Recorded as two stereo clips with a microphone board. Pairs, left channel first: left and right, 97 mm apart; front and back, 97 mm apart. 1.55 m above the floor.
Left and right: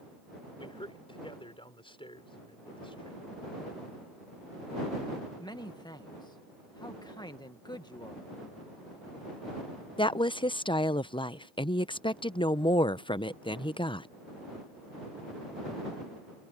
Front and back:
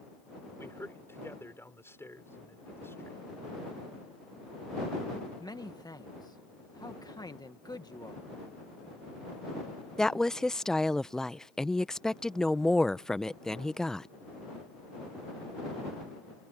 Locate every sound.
0.6 s a man speaking: 65° left
5.4 s a man speaking: 50° left
10.0 s a woman speaking: 85° left